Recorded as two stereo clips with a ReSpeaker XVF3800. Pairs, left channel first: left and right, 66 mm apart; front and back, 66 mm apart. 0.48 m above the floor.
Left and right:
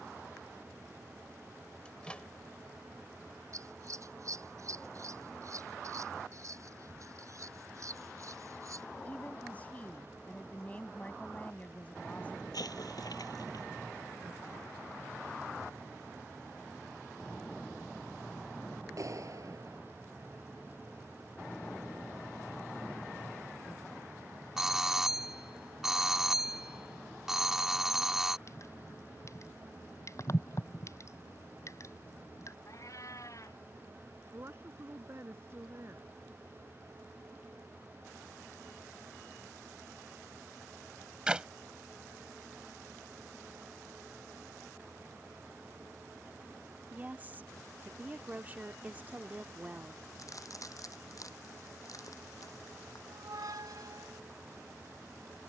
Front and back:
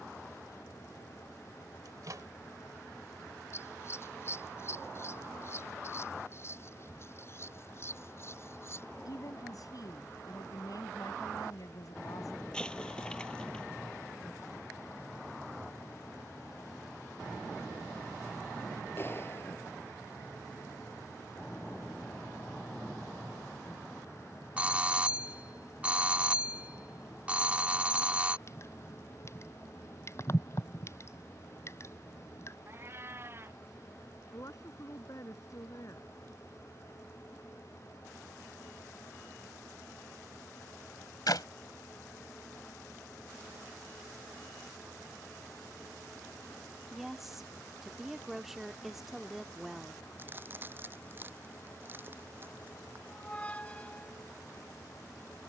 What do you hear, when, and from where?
1.9 s a microwave: 160° left
3.5 s scissors: 50° right
9.1 s a woman speaking: 25° left
12.5 s an explosion: 75° left
19.0 s a clap: 55° right
24.6 s a doorbell: 160° right
28.5 s dripping: 50° left
32.7 s a cat meowing: 125° left
34.3 s a woman speaking: 40° right
41.3 s a clap: 15° right
46.9 s a woman speaking: 100° right
50.2 s a crack: 120° left
53.1 s a squeak: 70° right